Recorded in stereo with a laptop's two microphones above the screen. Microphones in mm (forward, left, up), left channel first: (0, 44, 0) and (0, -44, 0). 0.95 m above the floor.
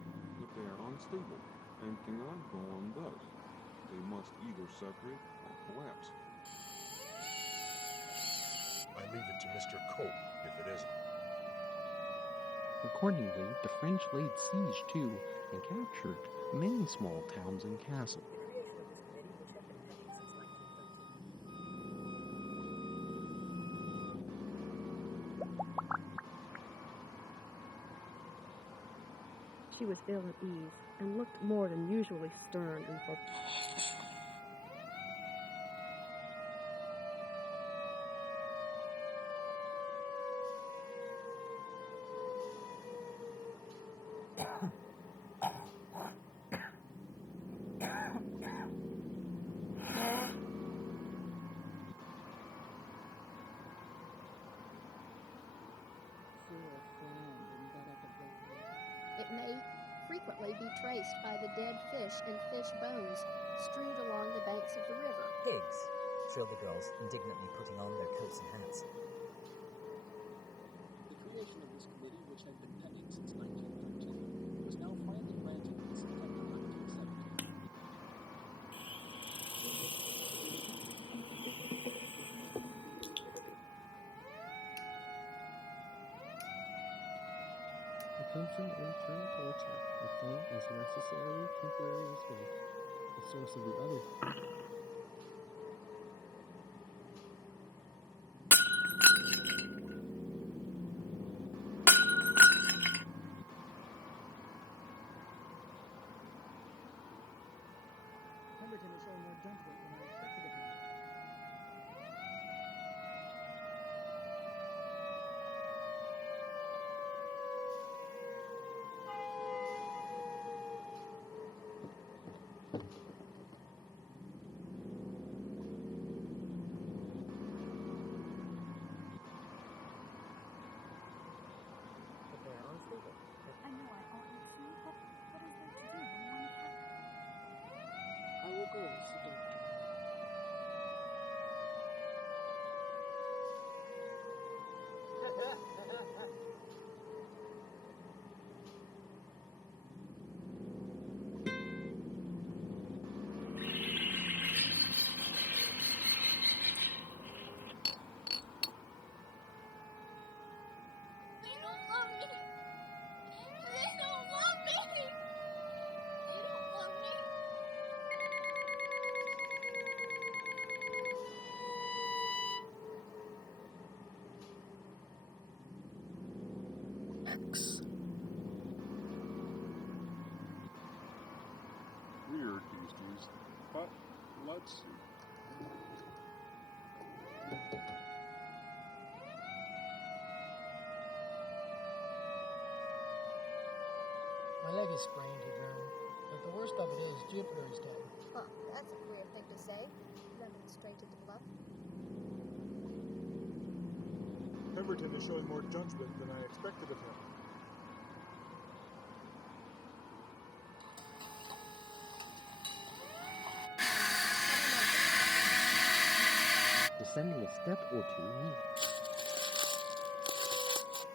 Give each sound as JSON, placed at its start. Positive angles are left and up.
{"t": 0.4, "sound": "a man speaking", "side_deg": 10}
{"t": 6.5, "sound": "a drill", "side_deg": -85}
{"t": 8.9, "sound": "a man speaking", "side_deg": -5}
{"t": 12.8, "sound": "a man speaking", "side_deg": -10}
{"t": 18.3, "sound": "a man speaking", "side_deg": 25}
{"t": 20.1, "sound": "a flute", "side_deg": -60}
{"t": 25.4, "sound": "a pop", "side_deg": -5}
{"t": 29.7, "sound": "a woman speaking", "side_deg": -15}
{"t": 33.3, "sound": "a sneeze", "side_deg": -85}
{"t": 44.4, "sound": "throat clearing", "side_deg": 20}
{"t": 56.4, "sound": "a woman speaking", "side_deg": -70}
{"t": 59.2, "sound": "a woman speaking", "side_deg": -45}
{"t": 65.4, "sound": "a man speaking", "side_deg": -40}
{"t": 71.1, "sound": "a man speaking", "side_deg": -65}
{"t": 77.4, "sound": "writing", "side_deg": -20}
{"t": 78.7, "sound": "a hiss", "side_deg": 80}
{"t": 82.5, "sound": "a finger snap", "side_deg": -45}
{"t": 88.2, "sound": "a man speaking", "side_deg": 55}
{"t": 94.2, "sound": "a dropped coin", "side_deg": 25}
{"t": 98.5, "sound": "breaking glass", "side_deg": -20}
{"t": 108.6, "sound": "a man speaking", "side_deg": -45}
{"t": 119.1, "sound": "a flute", "side_deg": -5}
{"t": 121.8, "sound": "footsteps", "side_deg": 55}
{"t": 132.3, "sound": "a man speaking", "side_deg": -30}
{"t": 133.6, "sound": "a woman speaking", "side_deg": -20}
{"t": 138.4, "sound": "a woman speaking", "side_deg": 75}
{"t": 145.2, "sound": "laughter", "side_deg": 50}
{"t": 151.5, "sound": "a guitar", "side_deg": -10}
{"t": 153.4, "sound": "a bird", "side_deg": -20}
{"t": 157.8, "sound": "breaking glass", "side_deg": 85}
{"t": 161.4, "sound": "crying", "side_deg": -60}
{"t": 168.1, "sound": "an alarm clock", "side_deg": 10}
{"t": 171.2, "sound": "a violin", "side_deg": 10}
{"t": 177.2, "sound": "whispering", "side_deg": -65}
{"t": 182.3, "sound": "a man speaking", "side_deg": 60}
{"t": 185.2, "sound": "a drawer", "side_deg": 45}
{"t": 194.6, "sound": "a man speaking", "side_deg": 65}
{"t": 198.3, "sound": "a woman speaking", "side_deg": 45}
{"t": 204.8, "sound": "a man speaking", "side_deg": 50}
{"t": 210.8, "sound": "frying", "side_deg": -70}
{"t": 213.8, "sound": "crushing", "side_deg": 0}
{"t": 217.0, "sound": "a man speaking", "side_deg": -10}
{"t": 218.8, "sound": "crumpling", "side_deg": -75}